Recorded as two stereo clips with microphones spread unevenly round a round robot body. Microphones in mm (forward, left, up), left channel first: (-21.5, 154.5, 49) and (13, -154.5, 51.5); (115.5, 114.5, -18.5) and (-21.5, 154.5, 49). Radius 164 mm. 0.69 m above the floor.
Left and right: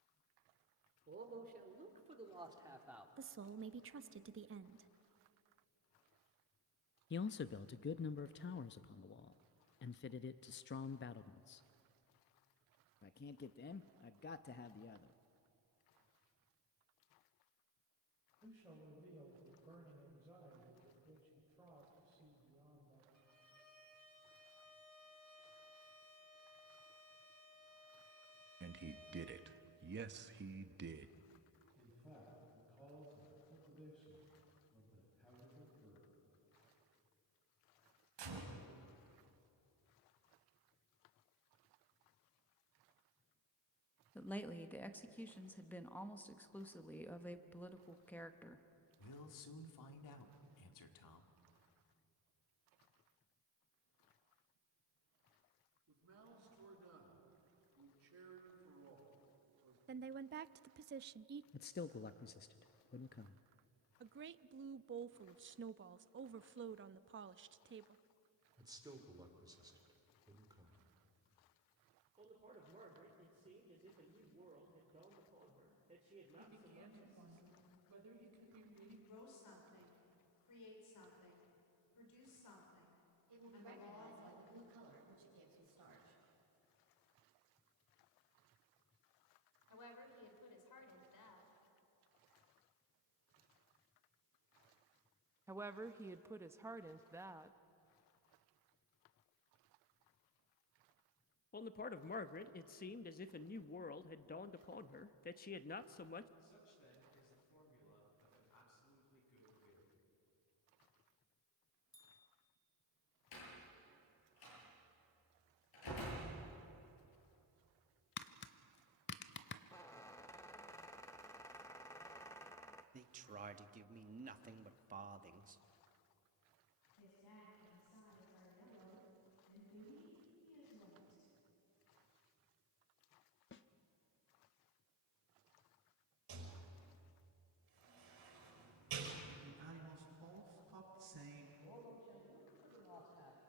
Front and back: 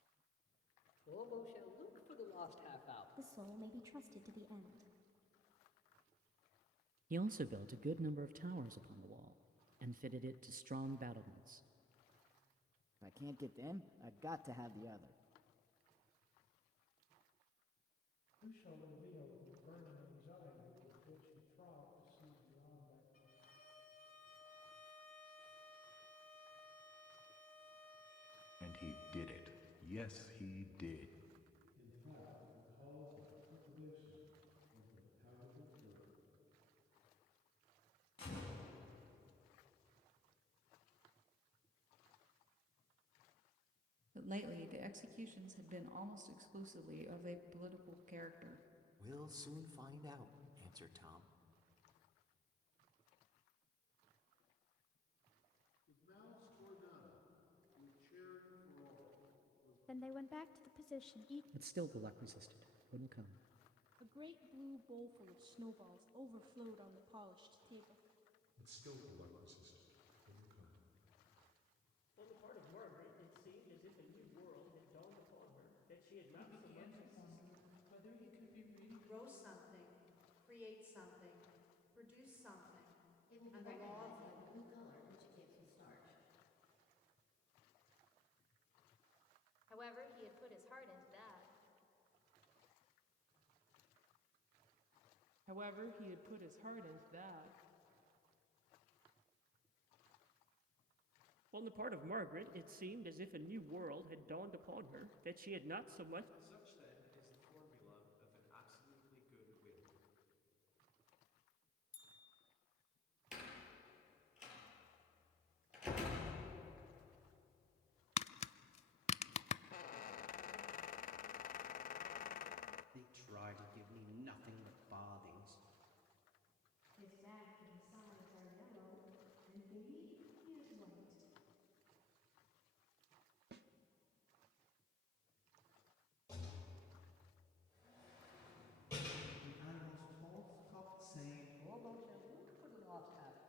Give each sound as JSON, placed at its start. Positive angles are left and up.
{"t": 1.1, "sound": "a man speaking", "azimuth_deg": -25, "distance_m": 2.5}
{"t": 3.2, "sound": "a woman speaking", "azimuth_deg": -100, "distance_m": 0.8}
{"t": 7.1, "sound": "a man speaking", "azimuth_deg": 125, "distance_m": 0.5}
{"t": 13.0, "sound": "a man speaking", "azimuth_deg": 65, "distance_m": 0.6}
{"t": 18.4, "sound": "a man speaking", "azimuth_deg": 0, "distance_m": 4.0}
{"t": 23.1, "sound": "a violin", "azimuth_deg": 10, "distance_m": 7.0}
{"t": 28.6, "sound": "a man speaking", "azimuth_deg": -55, "distance_m": 0.9}
{"t": 31.8, "sound": "a man speaking", "azimuth_deg": -175, "distance_m": 6.5}
{"t": 38.2, "sound": "a gunshot", "azimuth_deg": -85, "distance_m": 4.0}
{"t": 44.1, "sound": "a woman speaking", "azimuth_deg": 175, "distance_m": 1.1}
{"t": 49.0, "sound": "a man speaking", "azimuth_deg": 90, "distance_m": 1.9}
{"t": 55.9, "sound": "a man speaking", "azimuth_deg": -40, "distance_m": 7.0}
{"t": 59.9, "sound": "a woman speaking", "azimuth_deg": -55, "distance_m": 0.5}
{"t": 61.5, "sound": "a man speaking", "azimuth_deg": 145, "distance_m": 0.6}
{"t": 64.0, "sound": "a woman speaking", "azimuth_deg": -115, "distance_m": 0.6}
{"t": 68.6, "sound": "a man speaking", "azimuth_deg": -160, "distance_m": 2.5}
{"t": 72.2, "sound": "a man speaking", "azimuth_deg": -15, "distance_m": 2.0}
{"t": 76.4, "sound": "a woman speaking", "azimuth_deg": -45, "distance_m": 4.0}
{"t": 79.1, "sound": "a woman speaking", "azimuth_deg": 75, "distance_m": 3.5}
{"t": 83.3, "sound": "a woman speaking", "azimuth_deg": -55, "distance_m": 4.0}
{"t": 89.7, "sound": "a woman speaking", "azimuth_deg": 70, "distance_m": 3.5}
{"t": 95.5, "sound": "a woman speaking", "azimuth_deg": -160, "distance_m": 0.7}
{"t": 101.5, "sound": "a man speaking", "azimuth_deg": 140, "distance_m": 0.8}
{"t": 106.4, "sound": "a man speaking", "azimuth_deg": 70, "distance_m": 7.5}
{"t": 111.9, "sound": "a bell", "azimuth_deg": 15, "distance_m": 2.5}
{"t": 113.3, "sound": "a door slam", "azimuth_deg": 80, "distance_m": 9.0}
{"t": 118.2, "sound": "tapping", "azimuth_deg": 45, "distance_m": 0.7}
{"t": 119.7, "sound": "a squeak", "azimuth_deg": 15, "distance_m": 0.7}
{"t": 122.9, "sound": "a man speaking", "azimuth_deg": -145, "distance_m": 1.1}
{"t": 127.0, "sound": "a woman speaking", "azimuth_deg": 80, "distance_m": 7.0}
{"t": 133.5, "sound": "a snare drum", "azimuth_deg": 150, "distance_m": 0.8}
{"t": 136.3, "sound": "a rattle", "azimuth_deg": -105, "distance_m": 5.5}
{"t": 139.3, "sound": "a man speaking", "azimuth_deg": -55, "distance_m": 6.0}
{"t": 141.6, "sound": "a man speaking", "azimuth_deg": 85, "distance_m": 4.0}